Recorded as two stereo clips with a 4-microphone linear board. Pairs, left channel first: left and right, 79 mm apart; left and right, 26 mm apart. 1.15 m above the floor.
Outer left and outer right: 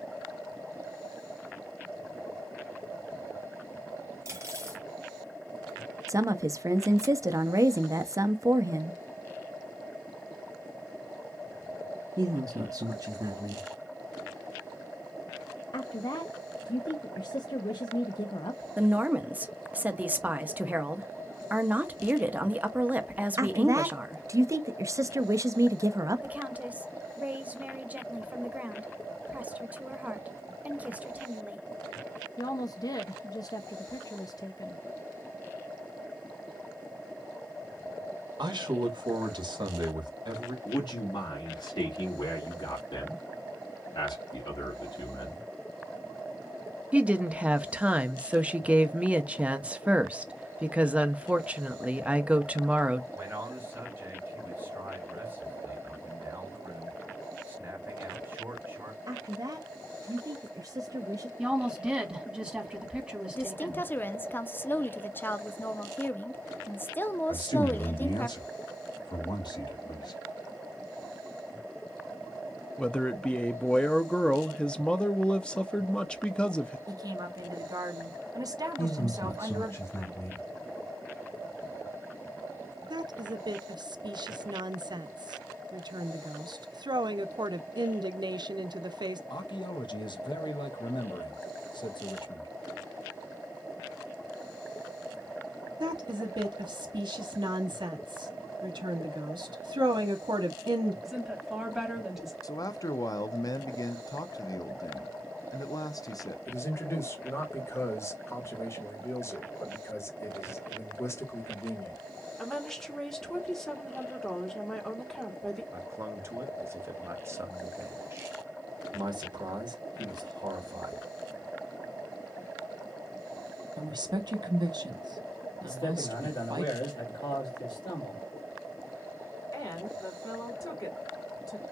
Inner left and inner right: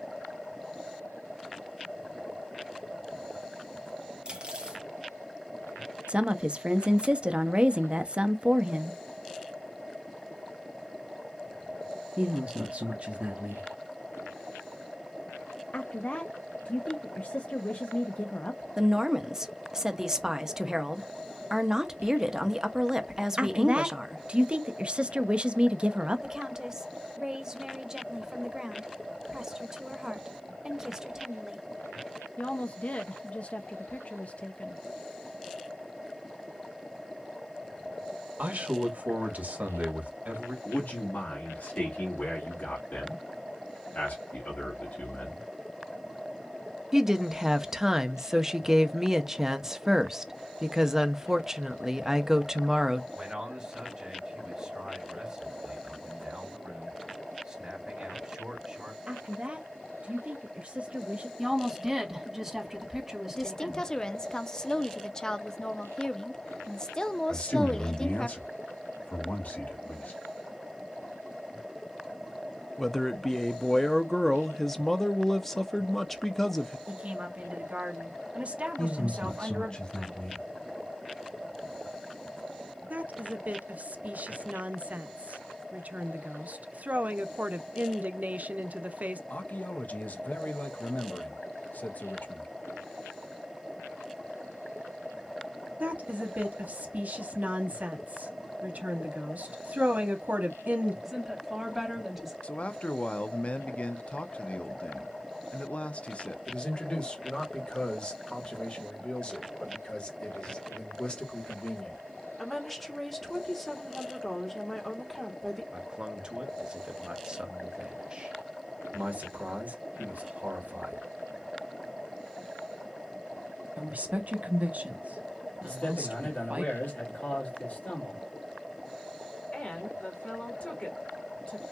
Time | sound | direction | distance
4.2 | cutlery clinking | 40° right (ahead or behind) | 1.3 m
6.1 | a woman speaking | 45° right (ahead or behind) | 0.6 m
12.2 | a man speaking | 50° right (ahead or behind) | 1.0 m
15.7 | a woman speaking | 70° left (ahead or behind) | 0.5 m
18.8 | a woman speaking | 20° right (ahead or behind) | 0.8 m
23.4 | a woman speaking | 40° right (ahead or behind) | 0.6 m
26.2 | a woman speaking | 20° right (ahead or behind) | 0.7 m
32.4 | a woman speaking | 55° left (ahead or behind) | 0.6 m
38.4 | a man speaking | 75° right (ahead or behind) | 1.6 m
40.6 | a man speaking | 80° left | 2 m
46.9 | a woman speaking | 15° right (ahead or behind) | 0.7 m
53.1 | a man speaking | 30° right (ahead or behind) | 2.5 m
59.1 | a woman speaking | 50° right (ahead or behind) | 0.8 m
61.4 | a woman speaking | 10° right (ahead or behind) | 2 m
63.4 | a woman speaking | 25° left (ahead or behind) | 0.6 m
67.3 | a man speaking | 75° left (ahead or behind) | 2 m
72.8 | a man speaking | 15° left (ahead or behind) | 0.5 m
76.9 | a woman speaking | 55° right (ahead or behind) | 1.2 m
78.8 | a man speaking | 35° left (ahead or behind) | 1.5 m
82.9 | a woman speaking | 65° right (ahead or behind) | 0.6 m
89.3 | a man speaking | 75° left (ahead or behind) | 1.0 m
95.8 | a woman speaking | 75° right (ahead or behind) | 1.9 m
101.0 | a woman speaking | 5° right (ahead or behind) | 1.9 m
102.4 | a man speaking | 50° left (ahead or behind) | 0.6 m
106.5 | a man speaking | 35° left (ahead or behind) | 1.5 m
112.4 | a woman speaking | 5° left (ahead or behind) | 1.6 m
115.7 | a man speaking | 35° right (ahead or behind) | 1.3 m
118.9 | a man speaking | 70° right (ahead or behind) | 1.6 m
123.8 | a woman speaking | 65° right (ahead or behind) | 1.1 m
125.6 | a man speaking | 80° left | 2.5 m
129.5 | a woman speaking | 50° left (ahead or behind) | 1.6 m